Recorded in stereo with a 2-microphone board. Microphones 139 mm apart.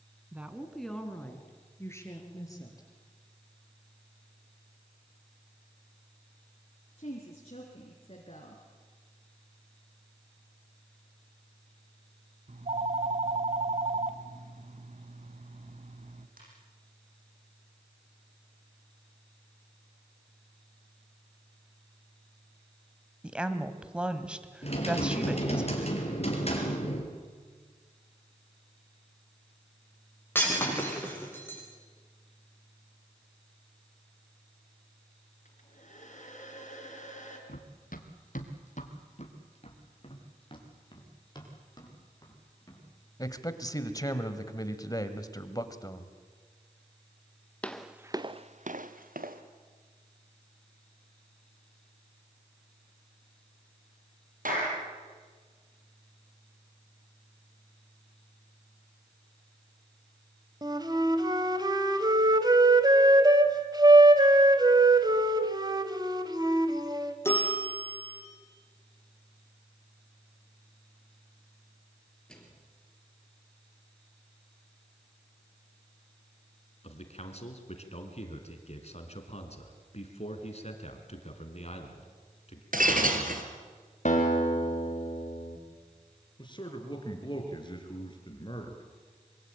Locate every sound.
0.3 s a woman speaking: 10° right (ahead or behind), 1.9 m; by 2.9 s 25° left (ahead or behind), 4.5 m
7.0 s a woman speaking: 45° left (ahead or behind), 3 m
12.5 s a phone ringing: 60° right (ahead or behind), 1.2 m
16.4 s a ringtone: 85° right, 10 m
23.2 s a woman speaking: 10° right (ahead or behind), 1.5 m
24.6 s typing on a keyboard: 45° left (ahead or behind), 3.5 m
30.4 s breaking glass: 15° left (ahead or behind), 7 m
35.5 s a hair dryer: 60° left (ahead or behind), 4 m
37.5 s running footsteps: 85° left, 2.5 m; by 43.1 s 25° left (ahead or behind), 7.5 m
43.2 s a man speaking: 25° left (ahead or behind), 1.3 m
47.6 s footsteps: 10° left (ahead or behind), 1.4 m; by 49.4 s 85° right, 2 m
54.5 s a clap: 70° right (ahead or behind), 6 m
60.6 s a flute: 30° right (ahead or behind), 1.4 m
67.2 s a bell: 20° left (ahead or behind), 5.5 m
72.3 s a microwave: 5° left (ahead or behind), 4 m
76.8 s a man speaking: 50° left (ahead or behind), 3 m
82.7 s breaking glass: 75° right (ahead or behind), 2.5 m
84.0 s a guitar: 55° left (ahead or behind), 3.5 m
86.4 s a man speaking: 35° left (ahead or behind), 3.5 m